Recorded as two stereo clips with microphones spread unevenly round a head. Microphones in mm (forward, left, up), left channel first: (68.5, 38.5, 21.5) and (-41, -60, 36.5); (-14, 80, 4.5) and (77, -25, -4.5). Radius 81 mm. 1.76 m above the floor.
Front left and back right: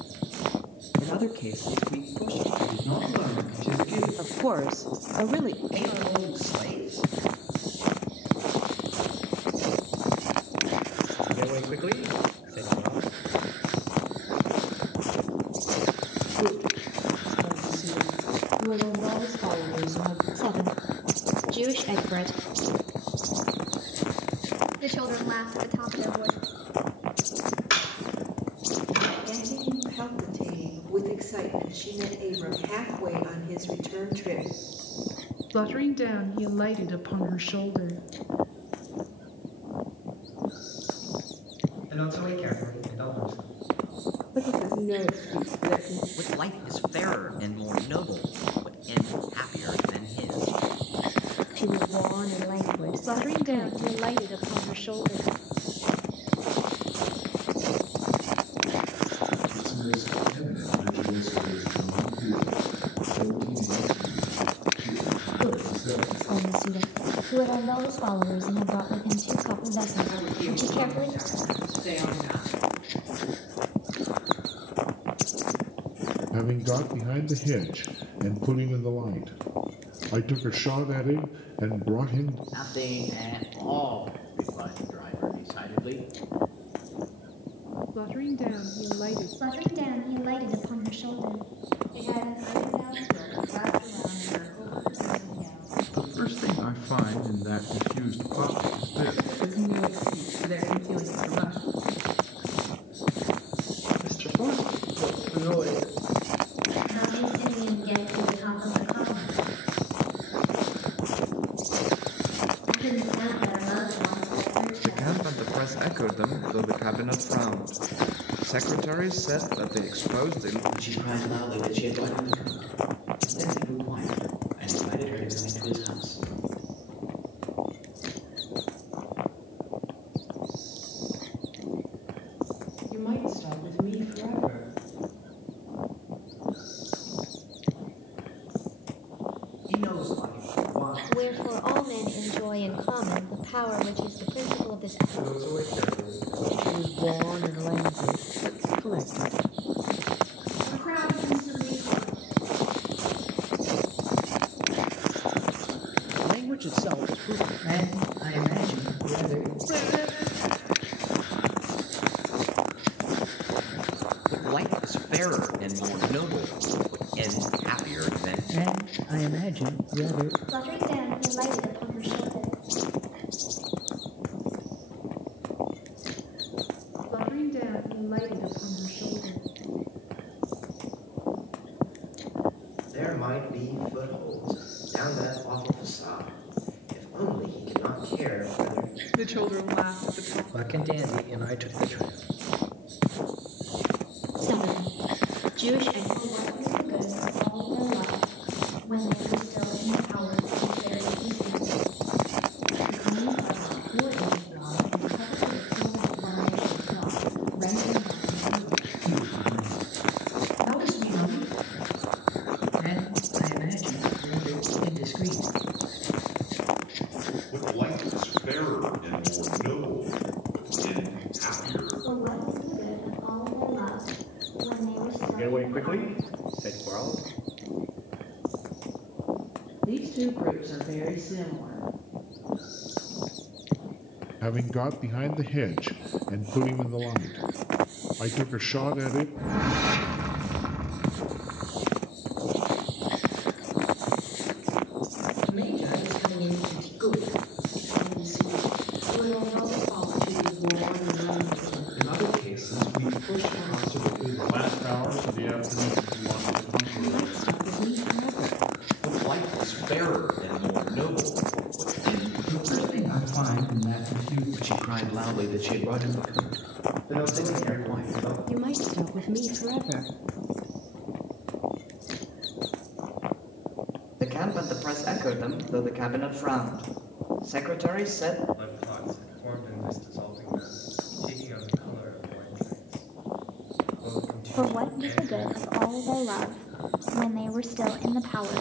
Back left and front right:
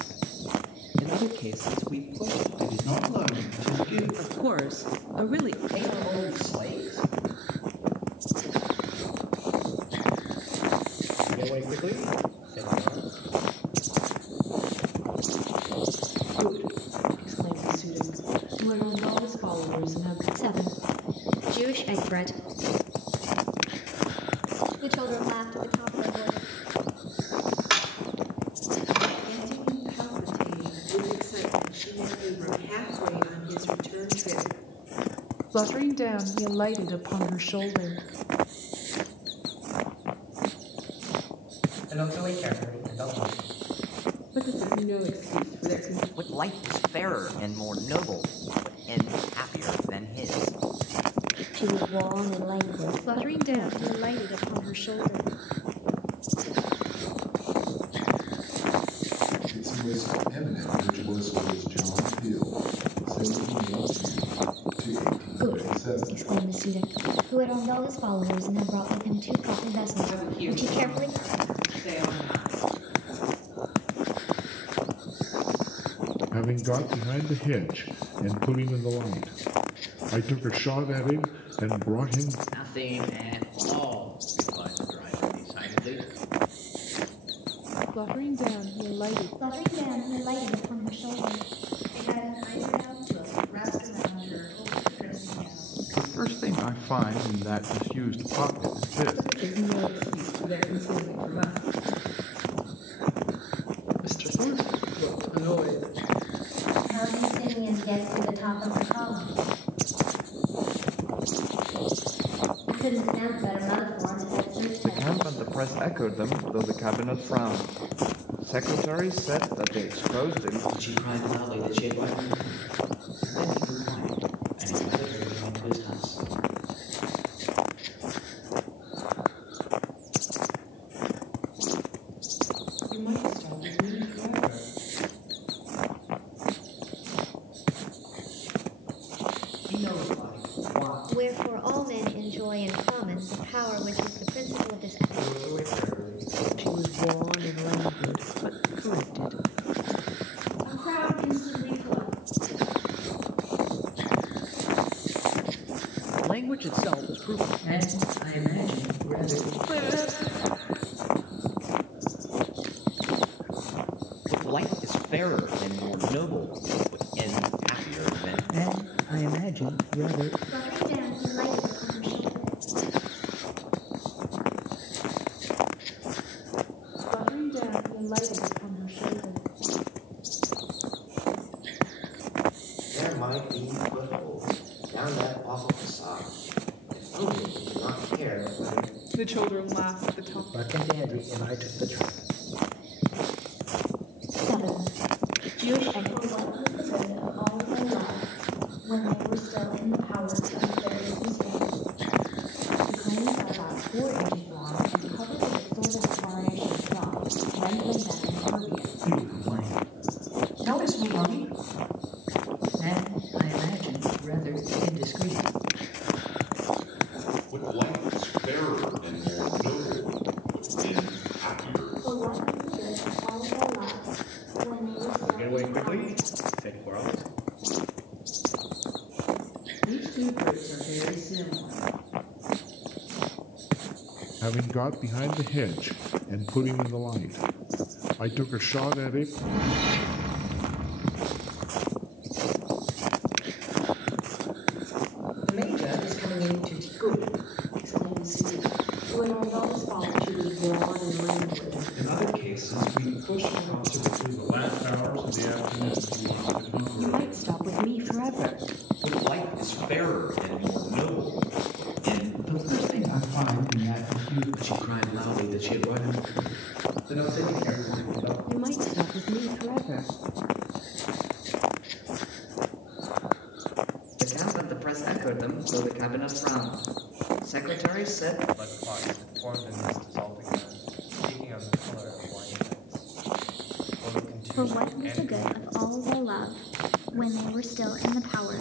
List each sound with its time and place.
1.0 s a man speaking: 30° right, 0.5 m; by 2.5 s 25° left, 2.5 m
2.6 s a woman speaking: 85° left, 4 m
4.2 s a woman speaking: 70° right, 0.9 m
5.7 s a man speaking: 115° right, 3 m
11.2 s a man speaking: 110° right, 1.8 m
16.4 s a woman speaking: 150° left, 2.5 m
20.4 s a woman speaking: 165° left, 1.2 m
24.8 s a woman speaking: 115° right, 1.6 m
27.7 s a crack: 40° left, 3 m
29.2 s a woman speaking: 155° left, 4.5 m
35.5 s a woman speaking: 65° left, 1.1 m
41.9 s a man speaking: 50° left, 9 m
44.4 s a woman speaking: 130° left, 1.1 m
46.2 s a man speaking: 60° left, 1.1 m
51.6 s a woman speaking: 5° left, 0.9 m
53.1 s a woman speaking: 130° left, 0.8 m
59.5 s a man speaking: 45° left, 8 m
65.4 s a woman speaking: 20° right, 1.4 m
70.1 s a woman speaking: 90° left, 5 m
76.3 s a man speaking: 165° right, 0.7 m
82.5 s a man speaking: 110° left, 2.5 m
88.0 s a woman speaking: 75° left, 0.5 m
89.4 s a woman speaking: 115° right, 3 m
91.9 s a woman speaking: 110° left, 6.5 m
95.9 s a man speaking: 55° left, 1.4 m
99.2 s a woman speaking: 165° right, 2.0 m
104.0 s a woman speaking: 125° left, 2 m
106.8 s a woman speaking: 60° left, 9.5 m
112.7 s a woman speaking: 70° left, 3.5 m
114.8 s a man speaking: 130° right, 1.1 m
120.7 s a man speaking: 90° left, 7 m
126.2 s a cupboard door: 40° left, 3 m
132.9 s a woman speaking: 120° left, 6 m
139.7 s a man speaking: 85° left, 8.5 m
141.1 s a woman speaking: 15° right, 1.2 m
145.2 s a man speaking: 105° left, 7.5 m
146.6 s a woman speaking: 135° left, 0.7 m
150.7 s a woman speaking: 80° left, 5.5 m
156.2 s a man speaking: 165° right, 0.6 m
157.6 s a man speaking: 150° left, 3 m
159.7 s singing: 70° left, 0.8 m
164.3 s a man speaking: 175° right, 1.1 m
168.5 s a man speaking: 160° left, 0.6 m
170.5 s a woman speaking: 145° left, 6.5 m
177.1 s a woman speaking: 70° left, 1.6 m
182.9 s a man speaking: 75° left, 5.5 m
189.2 s a woman speaking: 175° right, 1.1 m
190.5 s a man speaking: 120° right, 1.7 m
194.4 s a woman speaking: 130° right, 2.5 m
196.1 s a woman speaking: 65° left, 8.5 m
202.9 s a woman speaking: 70° left, 2 m
209.1 s a man speaking: 40° left, 10 m
212.8 s a man speaking: 30° left, 3 m
217.5 s a man speaking: 85° left, 6 m
222.0 s a woman speaking: 55° left, 7.5 m
225.2 s a man speaking: 120° left, 2.5 m
229.9 s a woman speaking: 125° left, 2.5 m
234.4 s a man speaking: 135° left, 0.6 m
239.4 s a whoosh: 85° right, 1.1 m
245.5 s a man speaking: 40° left, 8.5 m
247.0 s a woman speaking: 60° left, 7.5 m
250.2 s a woman speaking: 40° left, 6.5 m
252.0 s a man speaking: 105° left, 6.5 m
254.2 s a man speaking: 130° left, 5.5 m
257.0 s a woman speaking: 25° left, 1.5 m
259.0 s a man speaking: 105° left, 5.5 m
262.4 s a man speaking: 90° left, 9.5 m
264.5 s a man speaking: 145° left, 3 m
267.1 s a man speaking: 115° left, 4 m
268.5 s a woman speaking: 160° right, 0.9 m
274.2 s a man speaking: 145° left, 3 m
278.6 s a man speaking: 40° left, 4 m
284.6 s a woman speaking: 135° left, 0.9 m